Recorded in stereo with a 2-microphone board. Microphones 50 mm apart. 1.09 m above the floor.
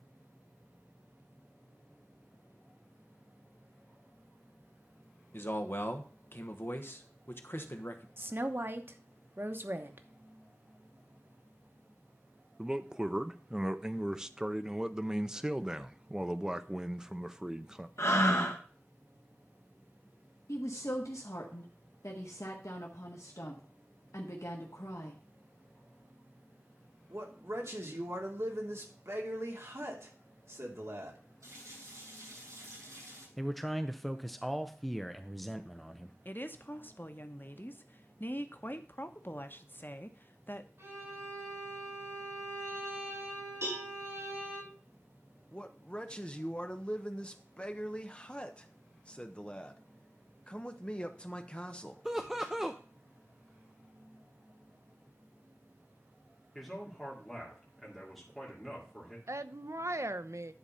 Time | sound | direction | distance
5.3 | a man speaking | 50° left (ahead or behind) | 1.1 m
8.2 | a woman speaking | 45° right (ahead or behind) | 0.9 m
12.6 | a man speaking | 15° right (ahead or behind) | 0.6 m
18.0 | breathing | 75° left (ahead or behind) | 1.5 m
20.5 | a woman speaking | 85° left | 1.3 m
27.1 | a man speaking | 65° right (ahead or behind) | 2.5 m
31.4 | a running tap | 85° right | 6.5 m
33.4 | a man speaking | 5° left (ahead or behind) | 0.6 m
36.2 | a woman speaking | 45° left (ahead or behind) | 0.8 m
40.8 | a violin | 75° right (ahead or behind) | 6 m
43.6 | a cowbell | 70° right (ahead or behind) | 5.5 m
45.5 | a man speaking | 20° left (ahead or behind) | 0.9 m
52.0 | laughter | 10° right (ahead or behind) | 0.6 m
56.5 | a man speaking | 5° left (ahead or behind) | 2 m
59.3 | a woman speaking | 70° right (ahead or behind) | 0.5 m